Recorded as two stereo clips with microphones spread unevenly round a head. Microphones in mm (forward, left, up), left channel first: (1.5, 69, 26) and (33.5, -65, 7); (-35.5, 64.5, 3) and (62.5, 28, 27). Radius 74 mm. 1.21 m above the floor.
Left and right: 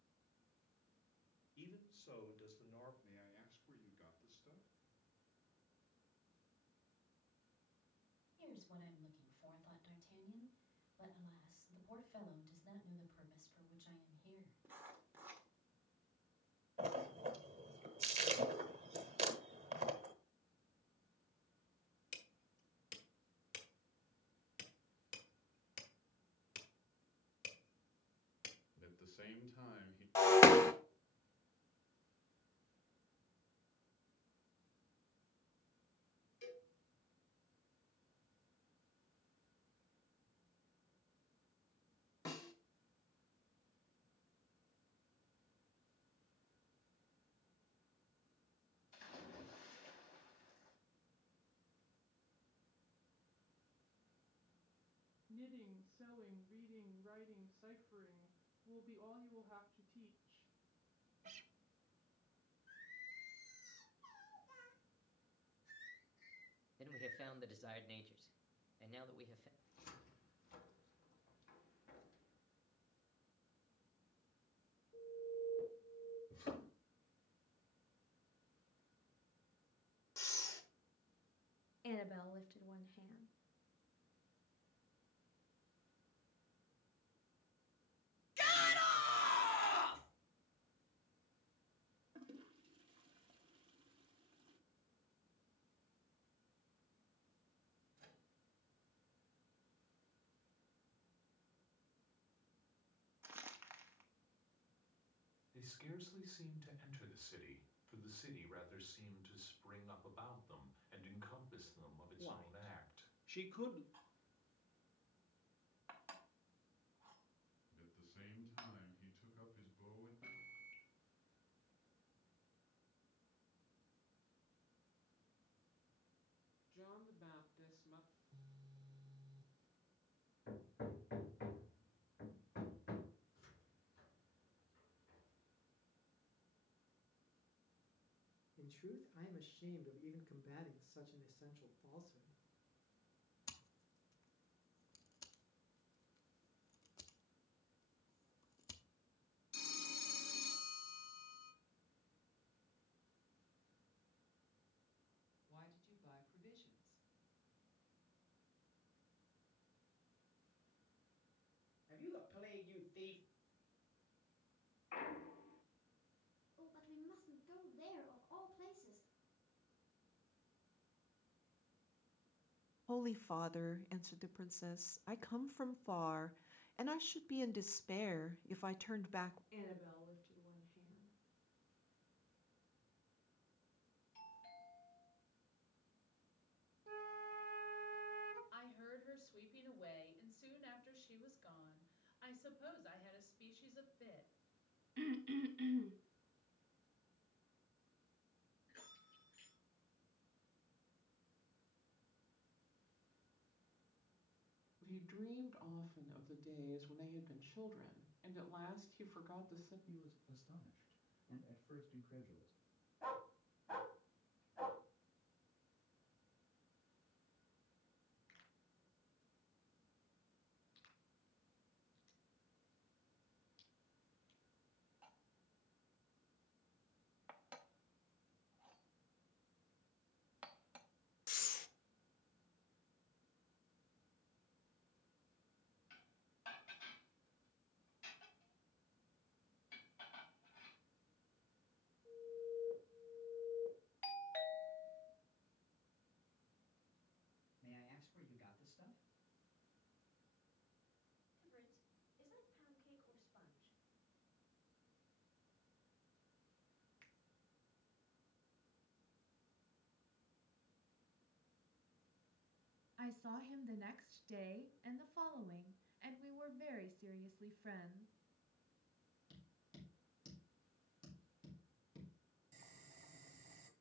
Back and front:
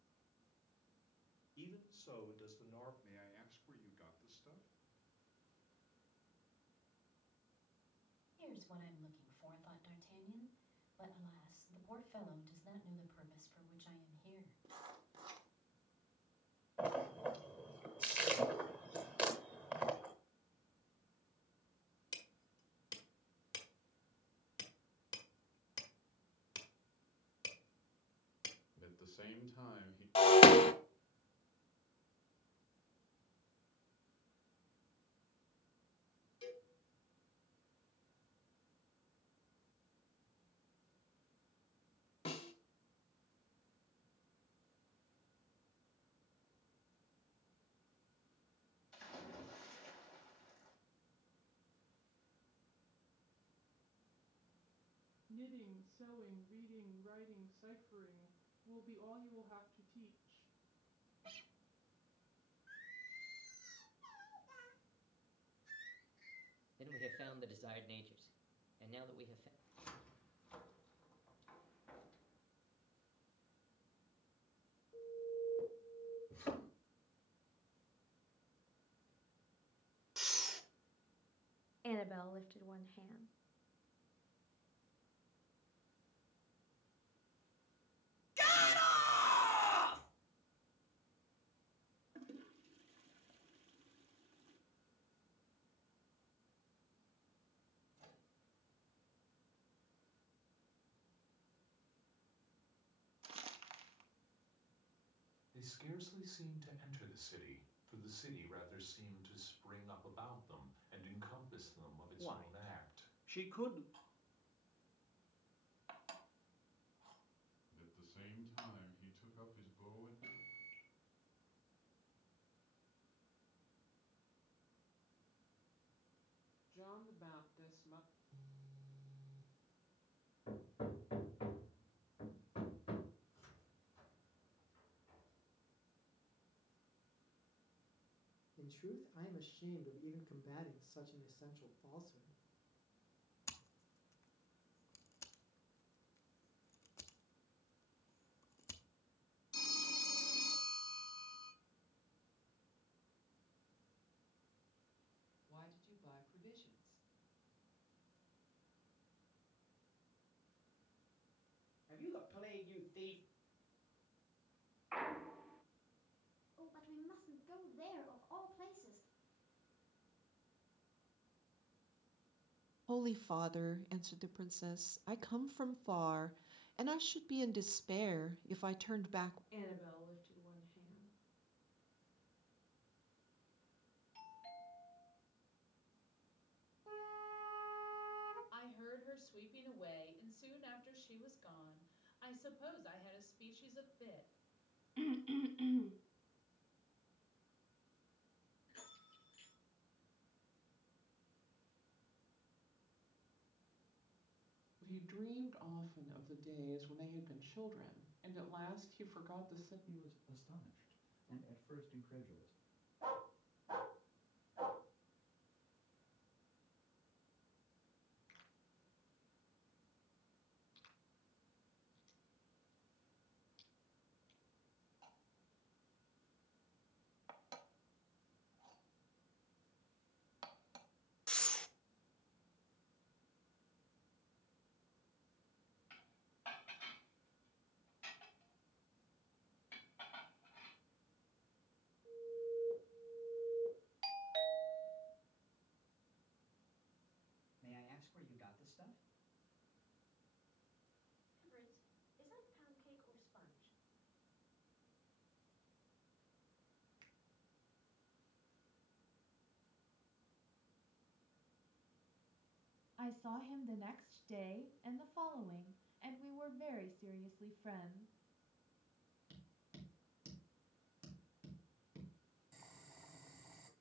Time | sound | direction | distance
1.6 | a man speaking | 110° left | 2 m
3.0 | a man speaking | 70° left | 3 m
8.4 | a woman speaking | 85° left | 6.5 m
14.7 | writing | straight ahead | 1.5 m
16.8 | a splash | 70° right | 1.0 m
22.1 | hammering | 110° left | 1.5 m
28.8 | a man speaking | 120° left | 2 m
30.1 | breaking glass | 155° left | 0.6 m
36.4 | a cowbell | 125° left | 5.5 m
42.2 | a snare drum | 150° left | 0.9 m
48.9 | a splash | 80° left | 5.5 m
55.3 | a woman speaking | straight ahead | 1.8 m
61.2 | a guitar | 45° right | 0.5 m
62.7 | singing | 70° left | 3.5 m
66.8 | a man speaking | 10° left | 1.1 m
69.6 | a cupboard door | 90° left | 1.1 m
74.9 | an alarm | 105° left | 4 m
76.3 | a thud | 85° left | 6 m
80.2 | breathing | 50° left | 1.1 m
81.8 | a woman speaking | 85° left | 1.1 m
88.4 | a shout | 100° left | 2 m
92.2 | a toilet flushing | 25° right | 1.0 m
98.0 | a microwave | 55° right | 1.7 m
103.2 | crumpling | straight ahead | 1.0 m
105.5 | a man speaking | 25° left | 4 m
112.2 | a man speaking | 90° left | 1.7 m
113.9 | cutlery clinking | straight ahead | 1.8 m
117.7 | a man speaking | 120° left | 4.5 m
120.2 | a microwave | straight ahead | 1.6 m
126.7 | a woman speaking | 100° left | 1.3 m
128.1 | a phone buzzing | 75° right | 0.6 m
130.5 | hammering | 125° left | 1.6 m
133.2 | a cupboard door | 95° left | 4.5 m
138.6 | a man speaking | 115° left | 1.3 m
143.5 | scissors | 100° left | 0.7 m
149.5 | a phone ringing | 110° left | 1.7 m
155.5 | a woman speaking | 115° left | 2.5 m
161.9 | a man speaking | 105° left | 2.5 m
164.9 | a clunk | 70° left | 0.6 m
166.6 | a woman speaking | 85° left | 3 m
172.9 | a woman speaking | 25° left | 0.6 m
179.5 | a woman speaking | 125° left | 4 m
184.2 | a doorbell | 85° left | 6.5 m
186.9 | a flute | 60° right | 1.5 m
188.5 | a woman speaking | 115° left | 2.5 m
195.0 | throat clearing | 70° right | 1.2 m
198.7 | a bell | 125° left | 5 m
204.8 | a woman speaking | 35° left | 2.5 m
209.9 | a man speaking | 100° left | 4.5 m
213.0 | a dog barking | 20° left | 3.5 m
218.3 | a pop | 115° left | 4.5 m
225.0 | cutlery clinking | 5° left | 0.9 m
231.3 | breathing | 80° left | 0.6 m
235.9 | dishes clattering | 85° left | 5 m
242.1 | an alarm | 30° left | 2.5 m
244.0 | a doorbell | 25° left | 1.3 m
247.6 | a man speaking | 85° left | 6 m
251.4 | a woman speaking | 90° left | 6.5 m
257.0 | a finger snap | 25° left | 1.7 m
263.0 | a woman speaking | 75° right | 1.1 m
269.3 | tapping | 45° left | 3 m
272.5 | boiling | 85° right | 1.2 m